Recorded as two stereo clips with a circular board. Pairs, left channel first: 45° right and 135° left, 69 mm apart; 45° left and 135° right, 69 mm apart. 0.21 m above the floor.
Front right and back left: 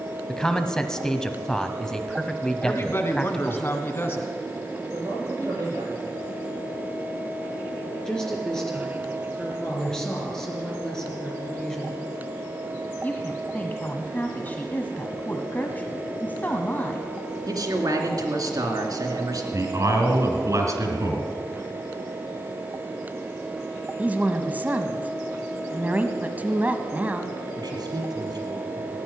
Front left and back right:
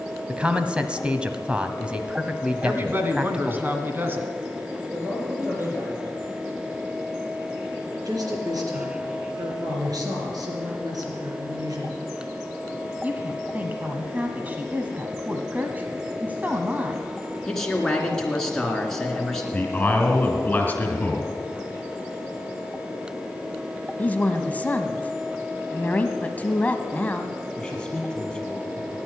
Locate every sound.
0.3 s a man speaking: 105° right, 1.0 m
2.6 s a woman speaking: 85° right, 2.0 m
4.8 s a man speaking: 165° left, 7.5 m
8.1 s a woman speaking: 125° right, 4 m
13.0 s a woman speaking: 90° right, 1.2 m
17.5 s a man speaking: 125° left, 2.5 m
19.5 s a man speaking: 110° left, 3 m
24.0 s a woman speaking: 90° left, 1.3 m
27.6 s a man speaking: 125° left, 5 m